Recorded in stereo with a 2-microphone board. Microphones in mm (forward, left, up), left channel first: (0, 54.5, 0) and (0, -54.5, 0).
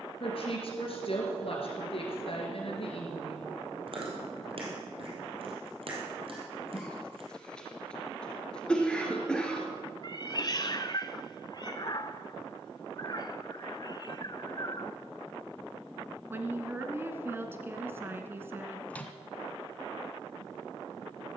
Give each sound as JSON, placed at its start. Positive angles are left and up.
{"t": 0.2, "sound": "a woman speaking", "side_deg": 60, "distance_m": 2.5}
{"t": 3.9, "sound": "chewing", "side_deg": -60, "distance_m": 3.5}
{"t": 6.7, "sound": "a cough", "side_deg": 10, "distance_m": 2.0}
{"t": 10.0, "sound": "a cat meowing", "side_deg": 40, "distance_m": 0.7}
{"t": 16.3, "sound": "a woman speaking", "side_deg": -20, "distance_m": 1.3}
{"t": 18.9, "sound": "a microwave", "side_deg": 15, "distance_m": 1.3}